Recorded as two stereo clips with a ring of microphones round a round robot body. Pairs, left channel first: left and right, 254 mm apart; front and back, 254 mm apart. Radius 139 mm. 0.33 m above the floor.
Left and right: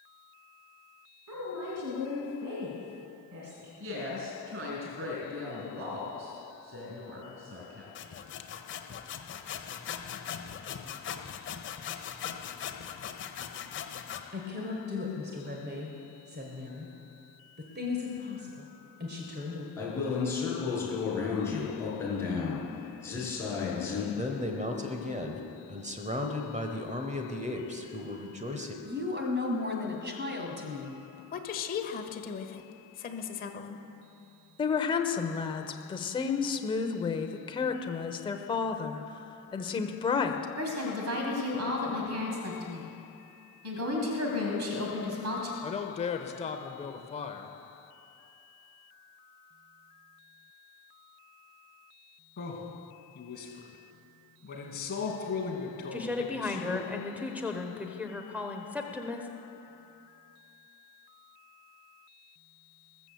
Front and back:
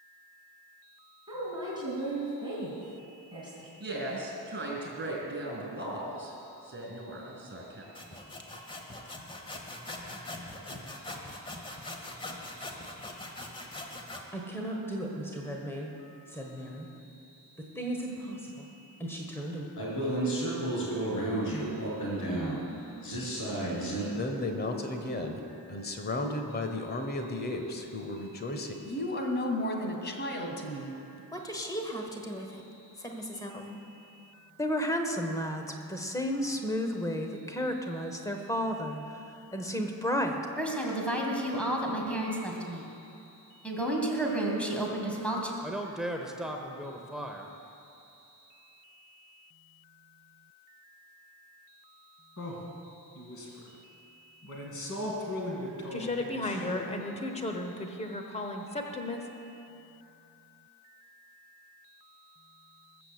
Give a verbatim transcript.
How am I to learn faith? Asked the king. Yes, trying to break down the laws, said Nora sarcastically. I cannot do it, Mister Redmayne, said Mary. The thing is impossible, and she turned away. I will in circles go around you, up and down, this sides, and then they mounted again, and surrounded by the army of the apes, who were rejoicing. You are no more than a child to me. What does she have to do with it? Said Missus Evelyn. They were handsome lads with the same smooth way that characterized their father, and seemed bright. First, I will divide with you all that my parents left me. And going to her room, she opened a small chest. I don't dare to stop and build a fire. Oh, he whispered. What in soul thrilling the tone. She shut it behind her, and the two children could hear her calling Septimus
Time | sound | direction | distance
1.3 | a woman speaking | 110° right | 3 m
3.8 | a woman speaking | 135° right | 4.5 m
8.0 | sawing | 65° left | 1.1 m
14.3 | a woman speaking | 75° right | 1.6 m
19.8 | a man speaking | 10° left | 6 m
24.1 | a man speaking | 35° right | 1.2 m
28.9 | a woman speaking | 45° right | 2 m
31.3 | a woman speaking | 65° left | 1.3 m
34.6 | a woman speaking | 55° left | 1.0 m
40.6 | a woman speaking | 85° right | 2.5 m
45.6 | a man speaking | 95° left | 0.8 m
52.4 | a man speaking | 40° left | 2.5 m
55.9 | a woman speaking | 15° right | 1.0 m